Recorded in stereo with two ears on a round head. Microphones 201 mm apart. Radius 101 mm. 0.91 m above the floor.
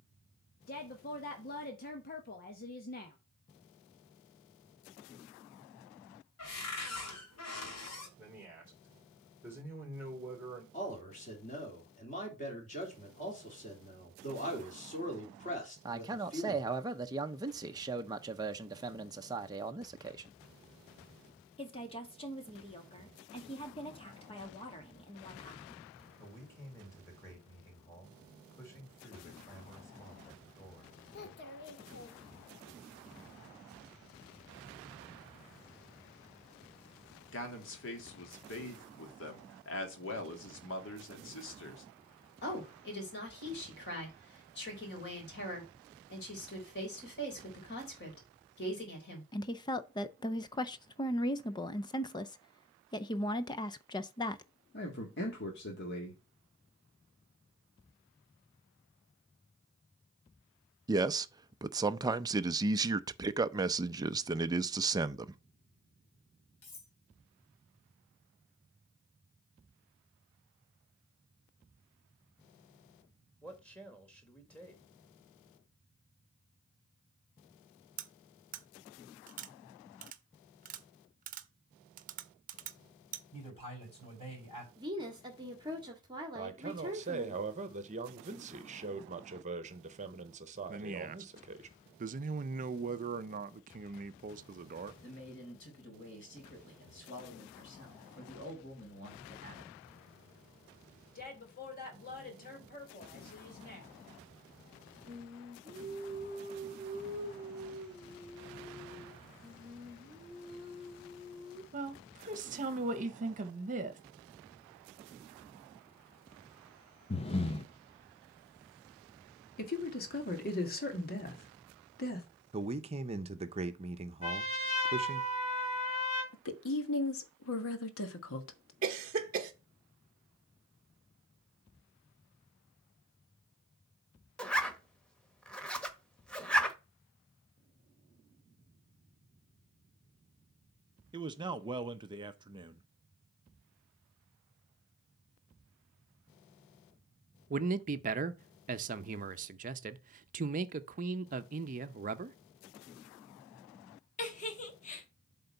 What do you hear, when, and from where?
0.7 s a woman speaking: 45° left (ahead or behind), 0.9 m
6.4 s a cupboard door: 85° left, 2.5 m
8.2 s a man speaking: 10° right (ahead or behind), 3 m
10.7 s a man speaking: 35° left (ahead or behind), 3 m
15.8 s a man speaking: 15° right (ahead or behind), 0.6 m
21.6 s a woman speaking: 25° left (ahead or behind), 2 m
26.2 s a man speaking: 15° left (ahead or behind), 4 m
31.1 s a child speaking: 45° left (ahead or behind), 1.5 m
37.3 s a man speaking: 55° left (ahead or behind), 2.0 m
42.4 s a woman speaking: 45° left (ahead or behind), 4 m
49.3 s a woman speaking: 20° left (ahead or behind), 0.5 m
54.7 s a man speaking: 50° left (ahead or behind), 1.7 m
60.9 s a man speaking: 15° right (ahead or behind), 0.6 m
66.6 s cutlery clinking: 60° left (ahead or behind), 3.5 m
73.4 s a man speaking: 5° left (ahead or behind), 1.8 m
78.0 s cutlery clinking: 35° right (ahead or behind), 0.7 m
83.3 s a man speaking: 30° left (ahead or behind), 4 m
84.8 s a woman speaking: 20° right (ahead or behind), 1.7 m
86.3 s a man speaking: 30° right (ahead or behind), 1.0 m
90.7 s a man speaking: 35° right (ahead or behind), 0.5 m
95.0 s a man speaking: 50° left (ahead or behind), 4.5 m
101.2 s a woman speaking: 40° left (ahead or behind), 3.5 m
105.1 s singing: 25° right (ahead or behind), 1.7 m
111.7 s a woman speaking: 35° right (ahead or behind), 1.1 m
117.1 s breathing: 25° left (ahead or behind), 0.6 m
119.6 s a woman speaking: 45° left (ahead or behind), 2 m
122.5 s a man speaking: 30° right (ahead or behind), 0.8 m
124.2 s a trumpet: 30° left (ahead or behind), 3 m
126.3 s a woman speaking: 65° left (ahead or behind), 1.3 m
128.8 s a cough: 40° right (ahead or behind), 0.7 m
134.4 s a zipper: 5° left (ahead or behind), 1.2 m
141.1 s a man speaking: 20° right (ahead or behind), 0.6 m
147.5 s a man speaking: 35° right (ahead or behind), 0.6 m
154.2 s a giggle: 35° left (ahead or behind), 1.1 m